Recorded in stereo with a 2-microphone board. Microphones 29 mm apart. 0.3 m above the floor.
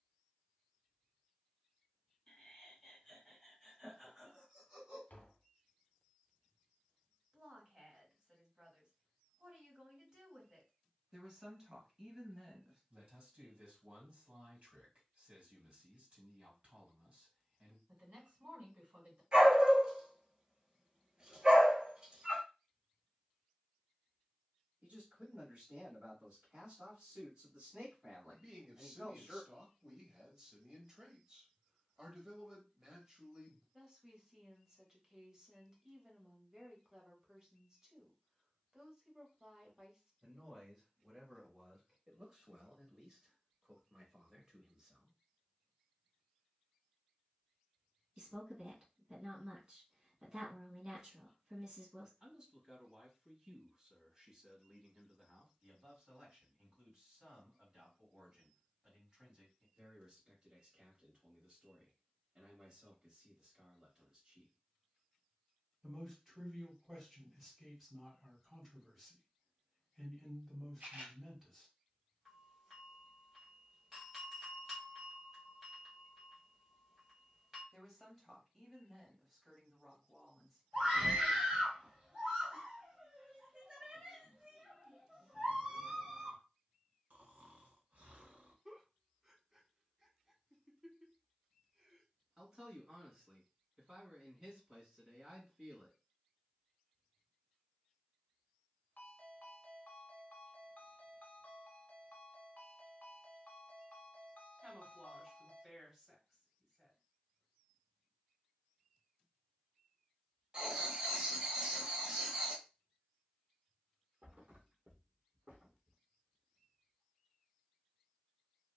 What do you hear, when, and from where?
2.3 s laughter: 25° left (ahead or behind), 1.7 m; by 5.0 s 35° right (ahead or behind), 1.8 m
5.1 s tapping: 65° left (ahead or behind), 0.7 m
7.3 s a woman speaking: 35° right (ahead or behind), 1.9 m
11.1 s a woman speaking: 20° right (ahead or behind), 1.5 m
12.9 s a man speaking: 45° right (ahead or behind), 2 m
17.9 s a woman speaking: 60° right (ahead or behind), 1.9 m
19.3 s a dog barking: 35° right (ahead or behind), 1.2 m
24.8 s a man speaking: 40° right (ahead or behind), 1.7 m
28.4 s a man speaking: 20° right (ahead or behind), 1.0 m
33.7 s a woman speaking: 25° right (ahead or behind), 1.1 m
40.2 s a man speaking: 15° right (ahead or behind), 1.1 m
42.1 s a man speaking: 25° right (ahead or behind), 0.9 m
48.2 s a woman speaking: 30° right (ahead or behind), 1.6 m
52.2 s a man speaking: 30° right (ahead or behind), 1.5 m
55.6 s a man speaking: 35° right (ahead or behind), 2 m
59.8 s a man speaking: 35° right (ahead or behind), 1.4 m
65.8 s a man speaking: 15° right (ahead or behind), 1.6 m
70.8 s a camera shutter: 80° right, 1.4 m
72.2 s a doorbell: 15° right (ahead or behind), 1.8 m
77.7 s a woman speaking: centre (ahead or behind), 1.2 m
80.7 s a scream: 30° right (ahead or behind), 1.5 m
87.1 s snoring: 55° right (ahead or behind), 0.8 m
88.7 s a giggle: 10° right (ahead or behind), 0.6 m
92.4 s a man speaking: 25° right (ahead or behind), 1.9 m
99.0 s a ringtone: 60° left (ahead or behind), 1.0 m
104.6 s a woman speaking: 10° right (ahead or behind), 1.1 m
110.5 s writing: 35° right (ahead or behind), 0.9 m
114.2 s a thud: 85° right, 1.2 m